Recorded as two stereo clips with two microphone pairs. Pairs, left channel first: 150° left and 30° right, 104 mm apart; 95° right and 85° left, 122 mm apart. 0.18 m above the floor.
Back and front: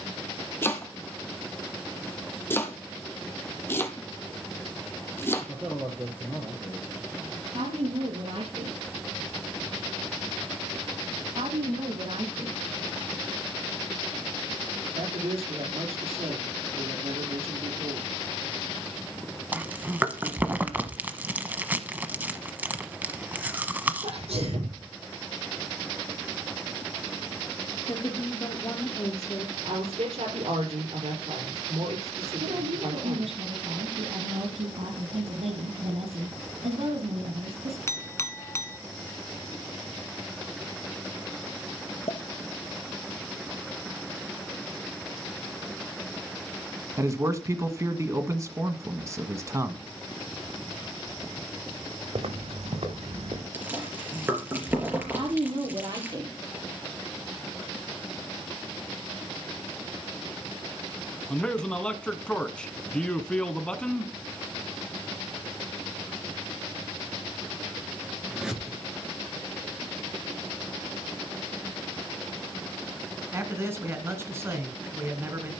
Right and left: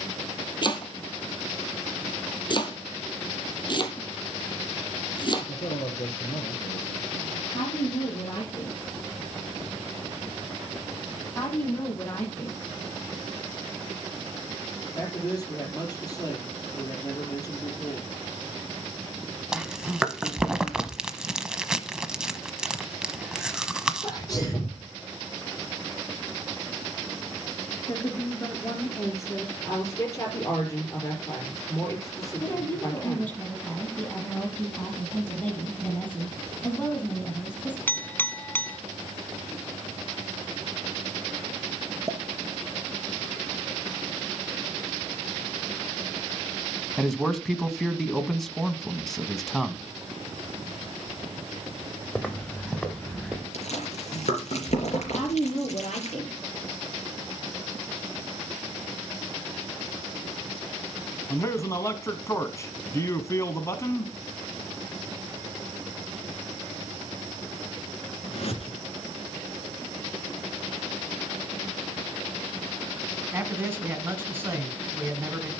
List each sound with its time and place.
0.6 s chopping: 145° right, 1.4 m
5.4 s a man speaking: 105° right, 3.5 m
7.5 s a woman speaking: 55° right, 4.5 m
11.3 s a woman speaking: 30° right, 6.5 m
14.9 s a man speaking: 40° right, 4.5 m
19.5 s chewing: 5° left, 0.9 m
24.0 s a sneeze: 40° right, 7.5 m
27.9 s a woman speaking: 160° right, 4 m
29.6 s a woman speaking: 35° right, 5.5 m
32.4 s a woman speaking: 20° right, 5 m
37.9 s a clink: 160° right, 0.8 m
42.1 s a pop: 150° left, 1.7 m
47.0 s a man speaking: 10° right, 1.3 m
52.1 s footsteps: 20° right, 3 m; by 53.4 s 15° right, 3.5 m
53.5 s chewing: 100° right, 4 m
55.1 s a woman speaking: 80° right, 5.5 m
61.3 s a man speaking: 140° right, 1.4 m
68.2 s a whoosh: 115° right, 3 m
73.3 s a man speaking: 20° left, 2 m